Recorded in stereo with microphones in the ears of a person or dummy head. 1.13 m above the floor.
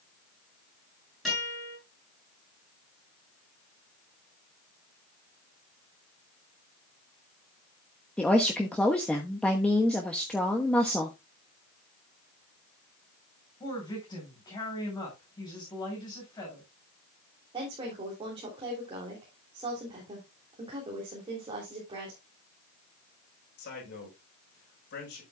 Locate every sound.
1.2 s a guitar: 5° left (ahead or behind), 8.5 m
8.2 s a woman speaking: 5° left (ahead or behind), 1.1 m
13.6 s a woman speaking: 25° left (ahead or behind), 7.5 m
17.5 s a woman speaking: 20° right (ahead or behind), 3 m
23.6 s a man speaking: 55° left (ahead or behind), 5.5 m